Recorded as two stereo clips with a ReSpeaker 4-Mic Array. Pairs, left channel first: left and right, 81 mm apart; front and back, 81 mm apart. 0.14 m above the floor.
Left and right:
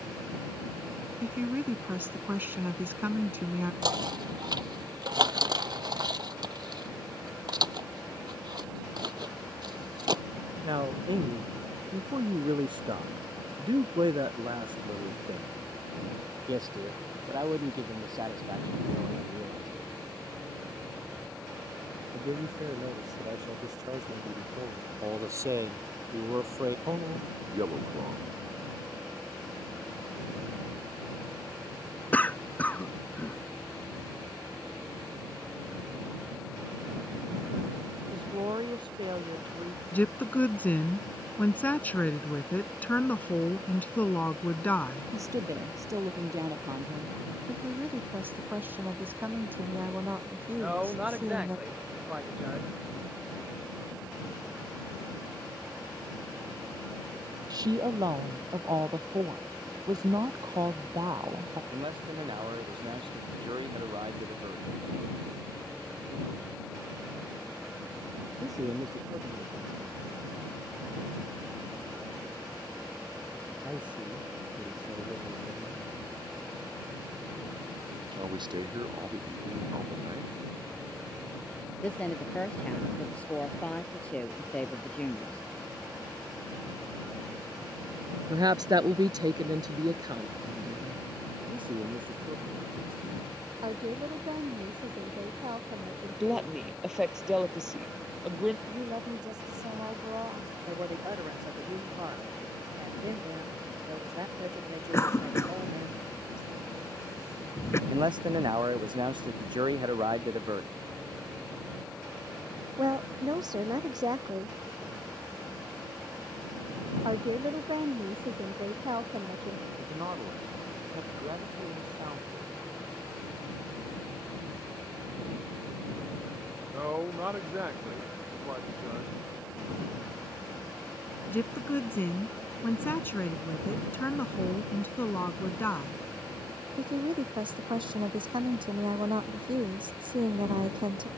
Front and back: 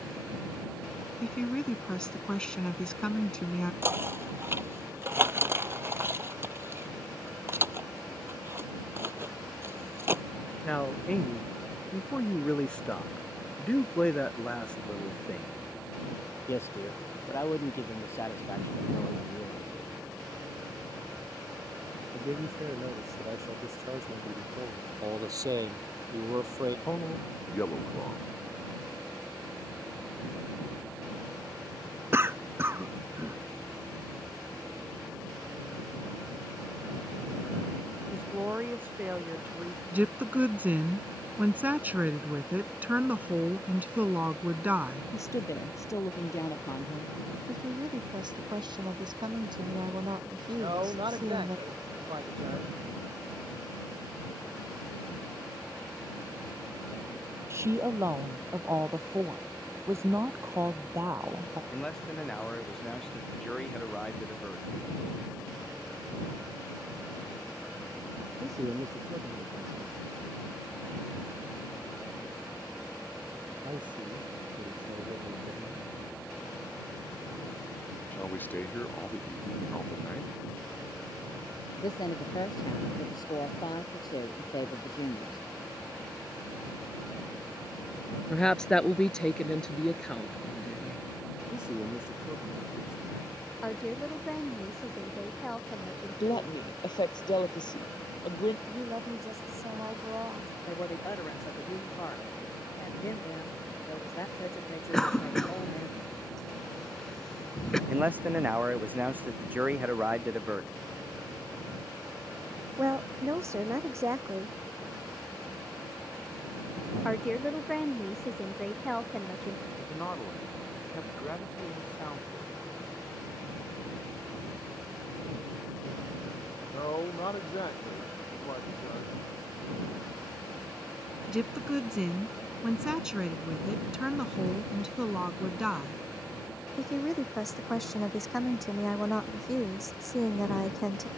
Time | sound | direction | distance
1.2 | a woman speaking | 65° right | ?
3.8 | knocking | 120° right | ?
10.6 | a man speaking | 75° right | ?
16.5 | a man speaking | 55° right | ?
22.1 | a man speaking | 130° right | ?
25.0 | a man speaking | 140° right | ?
26.9 | a man speaking | 65° right | ?
32.1 | a cough | 145° left | ?
38.1 | a woman speaking | 110° right | ?
39.9 | a woman speaking | 135° left | ?
45.1 | a woman speaking | 45° right | ?
47.5 | a woman speaking | 155° right | ?
50.6 | a man speaking | 170° right | ?
57.5 | a woman speaking | 125° right | ?
61.7 | a man speaking | 80° right | ?
68.4 | a man speaking | 130° right | ?
73.6 | a man speaking | 165° right | ?
78.1 | a man speaking | 65° right | ?
81.8 | a woman speaking | 15° left | ?
88.3 | a woman speaking | 80° right | ?
91.5 | a man speaking | 100° right | ?
93.6 | a woman speaking | 85° right | ?
96.2 | a woman speaking | 10° right | ?
98.7 | a woman speaking | 130° right | ?
100.7 | a man speaking | 50° right | ?
104.9 | a cough | 80° left | ?
107.9 | a man speaking | 110° right | ?
112.8 | a woman speaking | 125° right | ?
117.0 | a woman speaking | 85° right | ?
119.8 | a man speaking | 70° right | ?
126.7 | a man speaking | 25° right | ?
131.3 | a woman speaking | 110° left | ?
136.8 | a woman speaking | 85° right | ?